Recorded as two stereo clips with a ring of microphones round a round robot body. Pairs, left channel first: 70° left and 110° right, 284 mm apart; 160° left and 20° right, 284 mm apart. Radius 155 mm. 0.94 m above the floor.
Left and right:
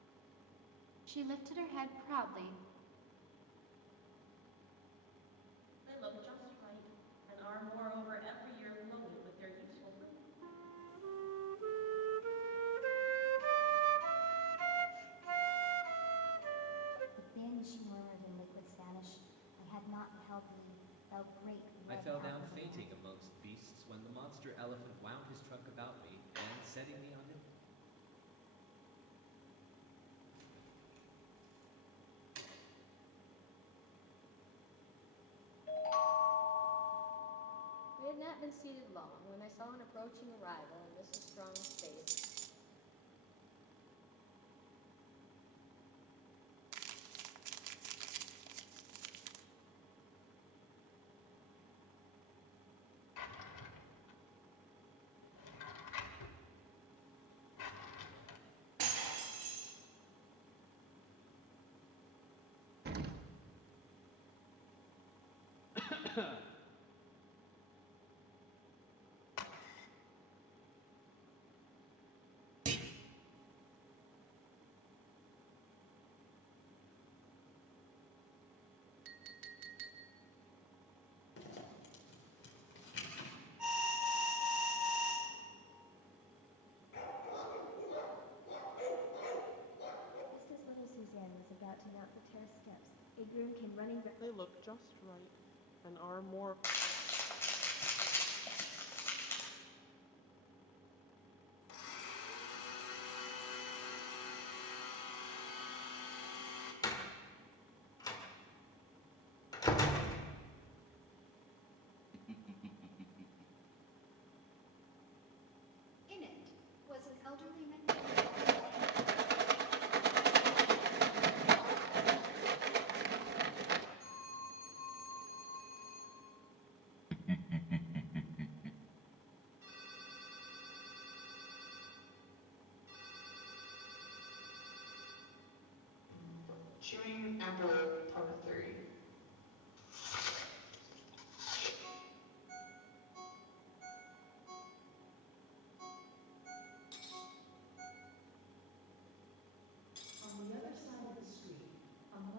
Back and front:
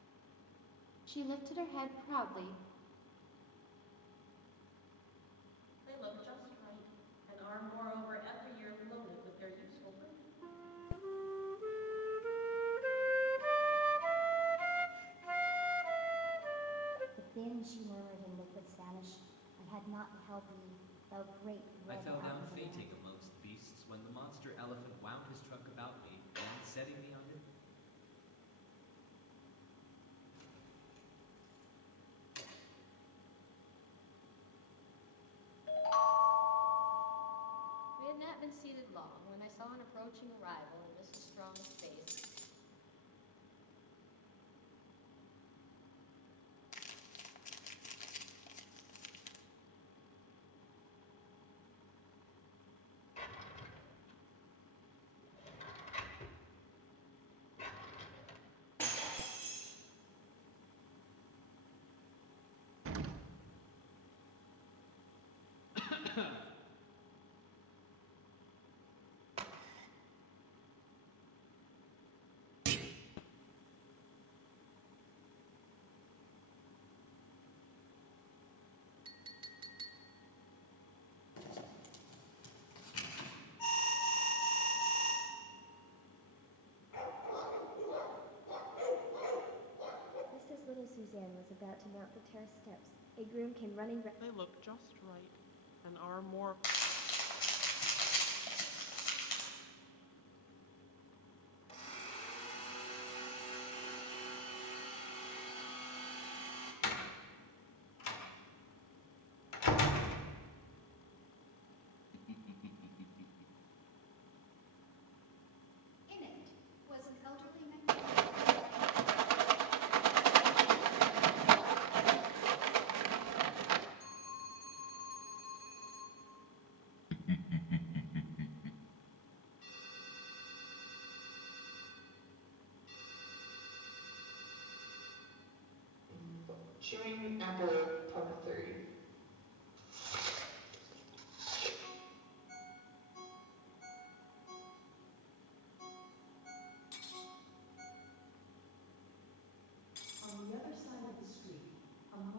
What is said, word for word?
She lifted her head proudly. They look just right, and are moreover every year loaded with their useful fruit. Then she murmured in liquid Spanish, I had not beheld thee, thou great red I fell down fainting amongst beasts when the monster elephant wound his trunk about me, then setting me on him. We had not been seated long when I saw an approaching arrival in Missus Strong's face. Just as little Suzanne was about to mount the terrace steps, a groom came running back. They look just right, and are more... In it was an elderly man. Chewing number part three. On the other side of the street, a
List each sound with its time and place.
1.1 s a woman speaking: 125° right, 2 m
5.9 s a woman speaking: 145° right, 7.5 m
10.4 s a flute: 105° right, 1.0 m
17.2 s a woman speaking: 60° left, 1.5 m
21.9 s a man speaking: 165° right, 2 m
26.4 s breaking glass: 155° right, 7 m
30.3 s keys jangling: 155° right, 4.5 m
35.7 s a chime: 125° left, 0.6 m
38.0 s a woman speaking: 145° left, 2 m
41.1 s a dropped coin: 120° right, 0.6 m
46.7 s crumpling: 140° right, 0.8 m
53.2 s a drawer: 90° left, 1.7 m
58.8 s breaking glass: 120° right, 4 m
62.9 s an explosion: 60° right, 1.2 m
65.8 s a cough: 150° left, 1.4 m
69.4 s a crack: 50° left, 1.9 m
72.7 s a clunk: 45° right, 1.4 m
79.0 s a clink: 95° right, 1.3 m
81.4 s a zipper: 120° left, 4 m
83.6 s an alarm: 160° left, 8 m
86.9 s a dog barking: 125° left, 4.5 m
90.3 s a woman speaking: 70° left, 1.2 m
94.2 s a woman speaking: 145° left, 0.8 m
96.6 s crumpling: 150° left, 4.5 m
101.7 s a blender: 90° left, 4 m
106.8 s a door slam: 145° left, 2.5 m
112.1 s laughter: 160° left, 1.9 m
116.1 s a woman speaking: 160° left, 3 m
117.9 s a rattle: 55° right, 0.9 m
124.0 s a phone ringing: 130° left, 8.5 m
127.1 s laughter: 155° left, 1.1 m
129.6 s a ringtone: 165° left, 9.5 m
136.1 s chewing: 50° left, 3 m
141.8 s a ringtone: 135° right, 4 m
146.9 s cutlery clinking: 140° left, 1.7 m
150.2 s a woman speaking: 160° right, 5 m